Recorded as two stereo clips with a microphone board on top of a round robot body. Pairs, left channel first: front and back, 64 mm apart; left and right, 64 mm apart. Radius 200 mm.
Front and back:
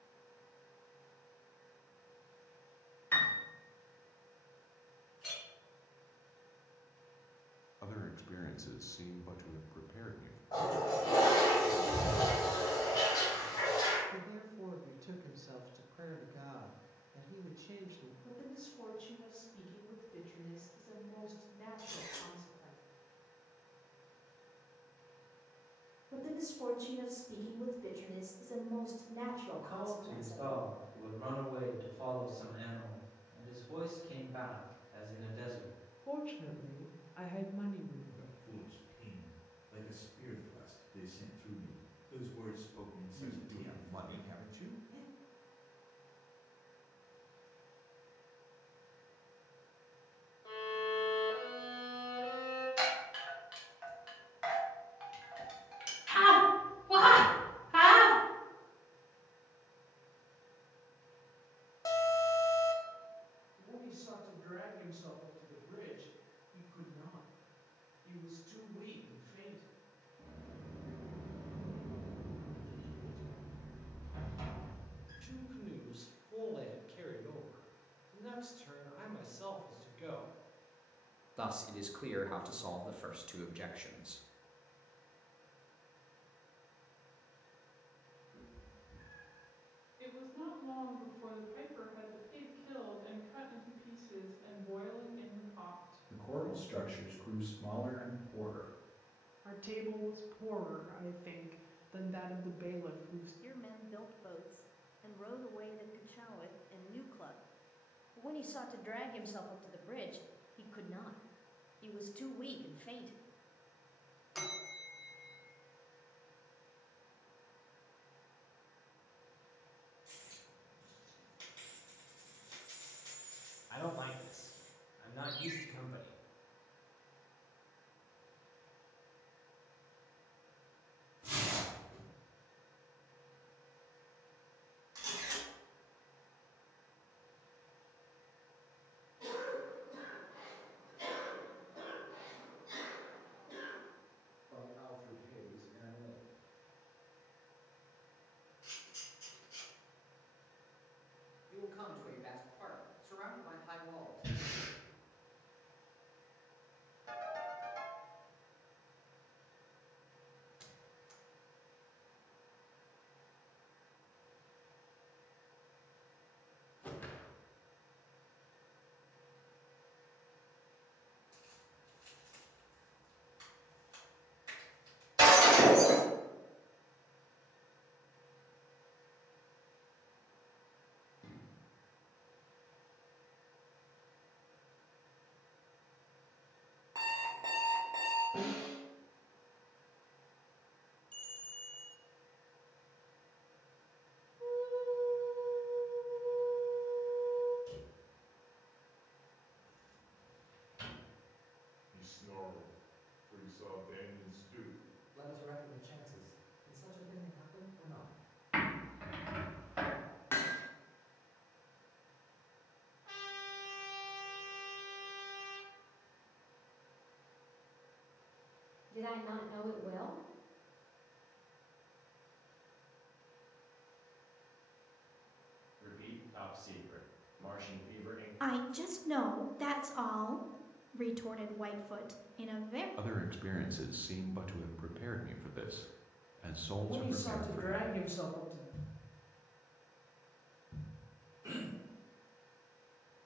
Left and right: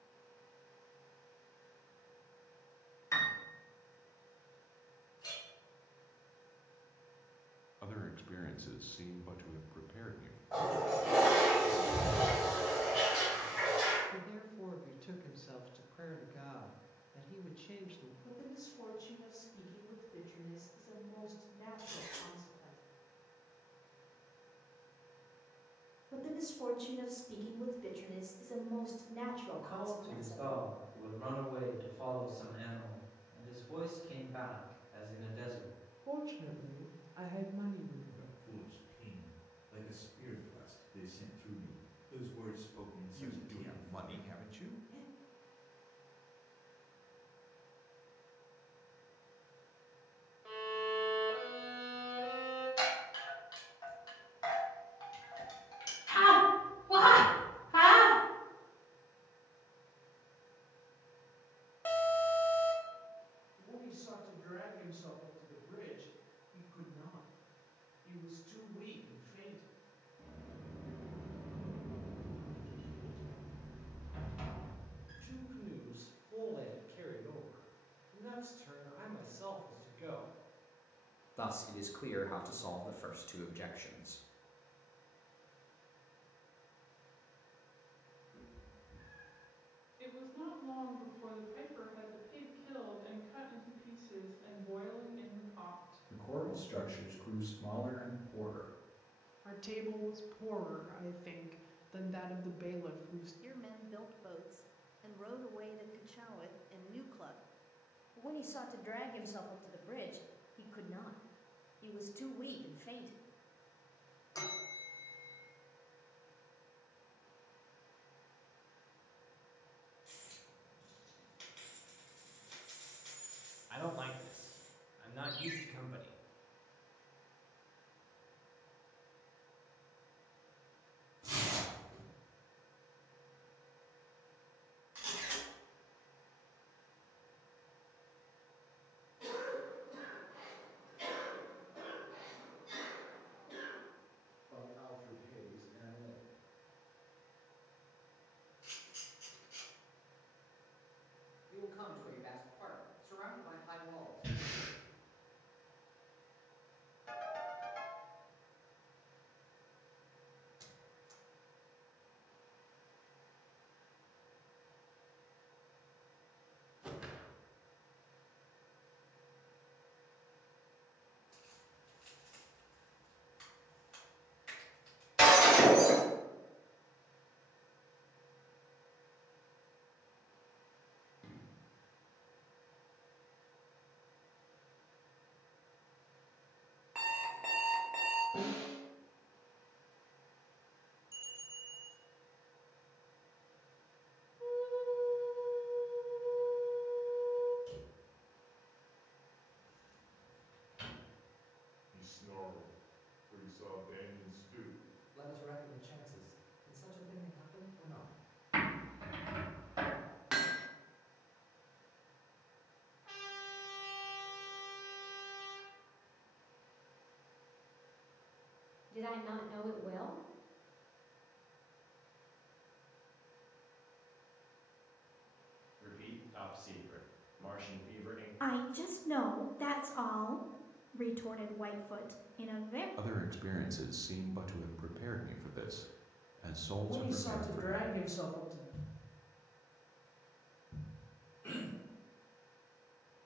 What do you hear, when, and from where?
3.1 s a piano: 55° left, 0.9 m
5.2 s a clink: 90° left, 1.3 m
7.8 s a man speaking: 25° left, 0.5 m
10.5 s a toilet flushing: straight ahead, 0.6 m
14.1 s a woman speaking: 165° left, 0.7 m
18.2 s a woman speaking: 75° left, 1.3 m
21.8 s a camera shutter: 20° left, 1.4 m
26.1 s a woman speaking: 175° left, 1.3 m
29.5 s a man speaking: 175° right, 1.8 m
36.1 s a woman speaking: 70° right, 0.6 m
38.1 s a man speaking: 50° left, 1.1 m
43.1 s a man speaking: straight behind, 0.6 m
44.9 s breathing: 165° left, 0.9 m
50.5 s a violin: 5° right, 0.6 m
52.8 s a chime: 100° left, 0.8 m
56.1 s a scream: 90° left, 1.6 m
61.9 s an alarm: 30° left, 0.5 m
63.6 s a woman speaking: 165° left, 1.1 m
70.2 s a sliding door: 165° right, 1.1 m
75.2 s a man speaking: 100° right, 1.0 m
81.4 s a man speaking: 110° left, 0.7 m
88.3 s a cat meowing: 150° right, 0.9 m
90.0 s a woman speaking: 160° right, 1.9 m
96.1 s a man speaking: 75° left, 1.0 m
99.5 s a woman speaking: straight behind, 0.7 m
103.4 s a woman speaking: 20° right, 0.6 m
108.2 s a woman speaking: 60° left, 0.6 m
114.3 s a bell: 90° left, 0.7 m
120.1 s a dropped coin: straight behind, 1.9 m
123.7 s a man speaking: 25° right, 0.8 m
125.2 s a ringtone: 165° right, 0.8 m
131.2 s tearing paper: 115° right, 0.7 m
134.9 s a camera shutter: 155° right, 0.9 m
139.2 s a cough: 175° right, 2.0 m
144.5 s a man speaking: 165° right, 1.4 m
148.6 s a camera shutter: 50° left, 0.7 m
151.5 s a man speaking: 85° left, 1.6 m
154.2 s breathing: 165° right, 1.0 m
157.1 s a ringtone: 165° left, 1.4 m
160.6 s a squeak: 100° right, 0.6 m
166.8 s a whoosh: 30° right, 0.8 m
171.3 s a crack: 175° left, 1.5 m
175.2 s breaking glass: 175° right, 1.6 m
181.2 s an explosion: 10° left, 0.6 m
186.9 s an alarm clock: 170° right, 0.6 m
188.3 s a snare drum: 85° left, 1.6 m
191.1 s a bell: 70° right, 1.0 m
194.4 s a flute: 165° left, 0.7 m
197.7 s a drawer: 165° right, 1.8 m
201.9 s a man speaking: 135° right, 1.4 m
205.2 s a man speaking: 170° left, 1.4 m
208.5 s typing on a keyboard: 110° right, 1.0 m
210.3 s hammering: 15° right, 0.7 m
213.1 s a trumpet: 170° right, 1.8 m
218.9 s a woman speaking: 170° right, 1.3 m
225.8 s a man speaking: 165° right, 1.2 m
228.4 s a woman speaking: 105° left, 0.7 m
233.0 s a man speaking: 115° right, 0.5 m
236.8 s a woman speaking: 55° left, 0.7 m
238.7 s a thud: 35° left, 0.6 m
241.4 s throat clearing: 150° left, 1.1 m